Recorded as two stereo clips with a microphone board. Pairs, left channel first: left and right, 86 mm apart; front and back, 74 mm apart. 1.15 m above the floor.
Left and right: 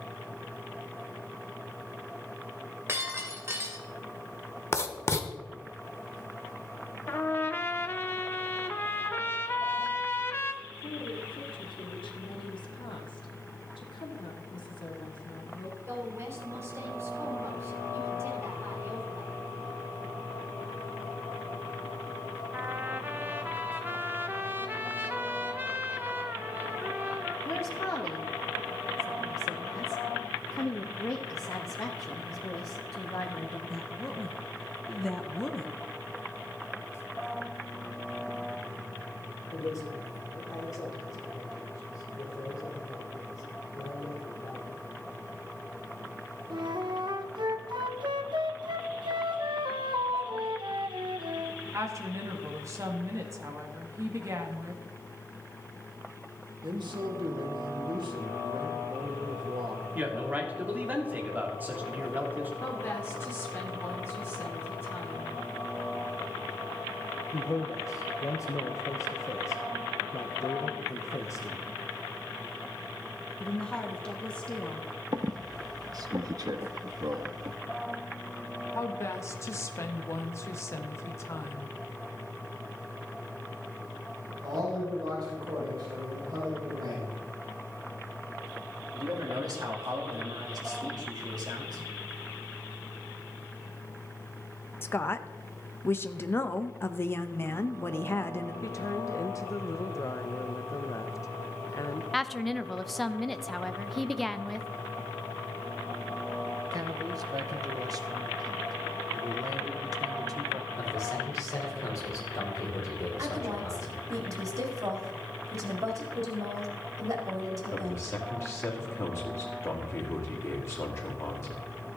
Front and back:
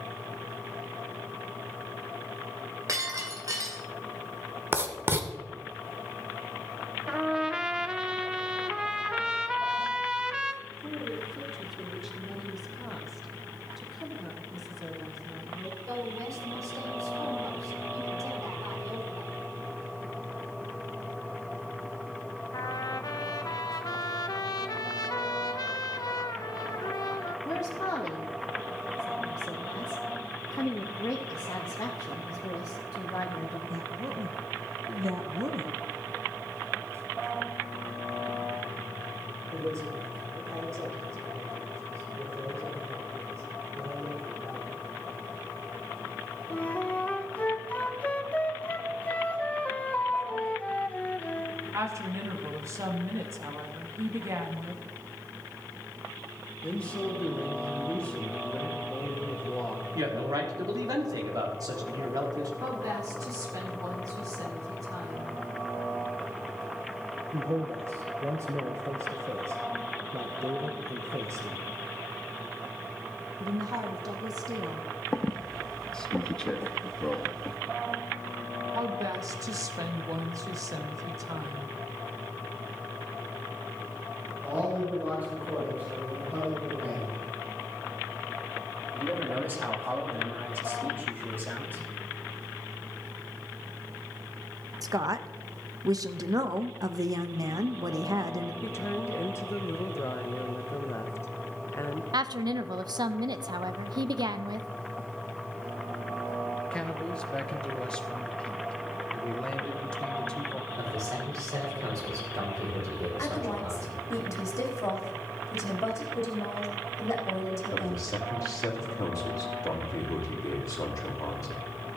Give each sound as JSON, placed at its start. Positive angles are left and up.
{"t": 2.9, "sound": "breaking glass", "azimuth_deg": -145, "distance_m": 2.5}
{"t": 4.7, "sound": "writing", "azimuth_deg": 135, "distance_m": 1.1}
{"t": 7.1, "sound": "a trumpet", "azimuth_deg": 110, "distance_m": 0.7}
{"t": 10.6, "sound": "a woman speaking", "azimuth_deg": 95, "distance_m": 2.5}
{"t": 15.8, "sound": "a woman speaking", "azimuth_deg": -145, "distance_m": 3.0}
{"t": 22.5, "sound": "a trumpet", "azimuth_deg": -25, "distance_m": 0.8}
{"t": 27.4, "sound": "a woman speaking", "azimuth_deg": 40, "distance_m": 1.2}
{"t": 33.7, "sound": "a woman speaking", "azimuth_deg": 175, "distance_m": 1.0}
{"t": 39.5, "sound": "a man speaking", "azimuth_deg": 135, "distance_m": 3.5}
{"t": 46.5, "sound": "a flute", "azimuth_deg": -70, "distance_m": 0.9}
{"t": 51.7, "sound": "a woman speaking", "azimuth_deg": -140, "distance_m": 1.7}
{"t": 56.6, "sound": "a man speaking", "azimuth_deg": -75, "distance_m": 1.9}
{"t": 60.0, "sound": "a man speaking", "azimuth_deg": -155, "distance_m": 2.5}
{"t": 62.6, "sound": "a woman speaking", "azimuth_deg": 150, "distance_m": 4.0}
{"t": 67.3, "sound": "a man speaking", "azimuth_deg": 135, "distance_m": 0.9}
{"t": 73.4, "sound": "a woman speaking", "azimuth_deg": 170, "distance_m": 1.2}
{"t": 75.1, "sound": "a squeak", "azimuth_deg": -80, "distance_m": 0.7}
{"t": 78.8, "sound": "a woman speaking", "azimuth_deg": 145, "distance_m": 1.2}
{"t": 84.4, "sound": "a man speaking", "azimuth_deg": -120, "distance_m": 4.5}
{"t": 88.9, "sound": "a man speaking", "azimuth_deg": -120, "distance_m": 2.5}
{"t": 94.8, "sound": "a woman speaking", "azimuth_deg": 150, "distance_m": 0.8}
{"t": 98.6, "sound": "a woman speaking", "azimuth_deg": 45, "distance_m": 0.8}
{"t": 102.1, "sound": "a woman speaking", "azimuth_deg": 180, "distance_m": 0.7}
{"t": 106.7, "sound": "a man speaking", "azimuth_deg": -75, "distance_m": 1.0}
{"t": 110.8, "sound": "a man speaking", "azimuth_deg": 140, "distance_m": 3.5}
{"t": 113.2, "sound": "a woman speaking", "azimuth_deg": -45, "distance_m": 2.0}
{"t": 117.7, "sound": "a man speaking", "azimuth_deg": 35, "distance_m": 2.0}